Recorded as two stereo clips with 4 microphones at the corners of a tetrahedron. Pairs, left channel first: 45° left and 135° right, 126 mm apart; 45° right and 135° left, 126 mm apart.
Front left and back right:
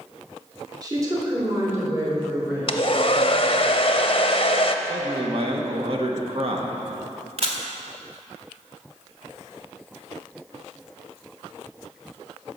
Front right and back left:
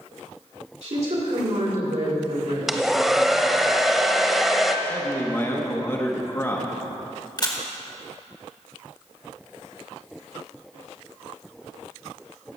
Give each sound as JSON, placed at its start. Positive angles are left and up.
{"t": 0.8, "sound": "a woman speaking", "azimuth_deg": 165, "distance_m": 3.0}
{"t": 2.7, "sound": "a hair dryer", "azimuth_deg": 50, "distance_m": 0.7}
{"t": 4.8, "sound": "a man speaking", "azimuth_deg": -110, "distance_m": 1.2}
{"t": 7.4, "sound": "a camera shutter", "azimuth_deg": -100, "distance_m": 1.5}